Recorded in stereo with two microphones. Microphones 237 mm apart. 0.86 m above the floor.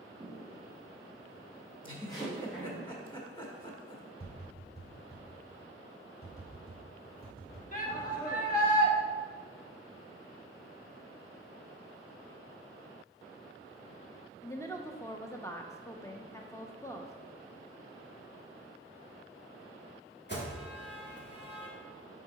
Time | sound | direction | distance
0.2 | footsteps | 5° right (ahead or behind) | 2 m
1.8 | a giggle | 20° left (ahead or behind) | 1.1 m
4.2 | tapping | 15° left (ahead or behind) | 2.5 m
7.7 | a shout | 35° left (ahead or behind) | 1.4 m
14.4 | a woman speaking | 10° left (ahead or behind) | 0.7 m
20.3 | an alarm | 45° left (ahead or behind) | 1.6 m